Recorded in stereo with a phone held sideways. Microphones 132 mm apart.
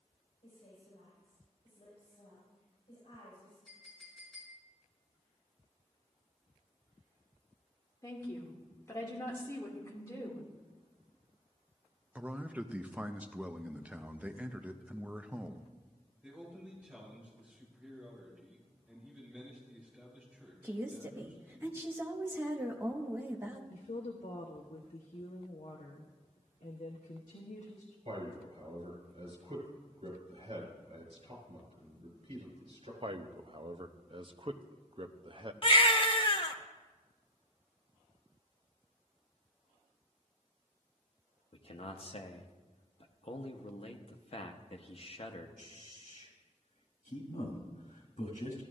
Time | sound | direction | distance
0.4 | a woman speaking | 50° left (ahead or behind) | 6 m
3.7 | a clink | 5° left (ahead or behind) | 5 m
8.0 | a woman speaking | 25° left (ahead or behind) | 2 m
12.2 | a man speaking | 10° right (ahead or behind) | 0.6 m
16.2 | a man speaking | 10° right (ahead or behind) | 6 m
20.6 | a woman speaking | 20° right (ahead or behind) | 1.2 m
23.7 | a woman speaking | 65° left (ahead or behind) | 1.1 m
28.1 | a man speaking | 55° right (ahead or behind) | 5 m
33.0 | a man speaking | 40° right (ahead or behind) | 0.6 m
35.6 | a baby crying | 40° left (ahead or behind) | 0.6 m
41.5 | a man speaking | 45° left (ahead or behind) | 0.8 m
45.6 | a man speaking | 65° left (ahead or behind) | 3 m